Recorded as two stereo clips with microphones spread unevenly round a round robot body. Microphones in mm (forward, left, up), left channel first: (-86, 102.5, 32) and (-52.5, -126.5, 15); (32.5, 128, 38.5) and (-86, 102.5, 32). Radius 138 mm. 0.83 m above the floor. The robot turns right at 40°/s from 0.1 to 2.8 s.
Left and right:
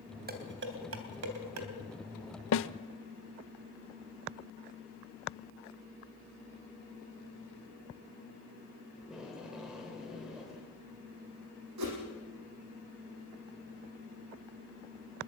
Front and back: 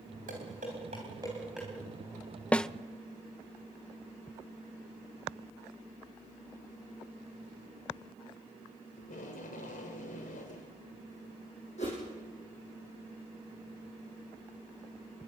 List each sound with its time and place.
0.3 s dishes clattering: 130° right, 3.5 m; by 1.7 s 75° right, 3.5 m
2.5 s a snare drum: 90° left, 0.8 m; by 2.7 s 95° left, 0.8 m
9.0 s tape being pulled: 5° left, 3 m
11.8 s a whoosh: 50° right, 7 m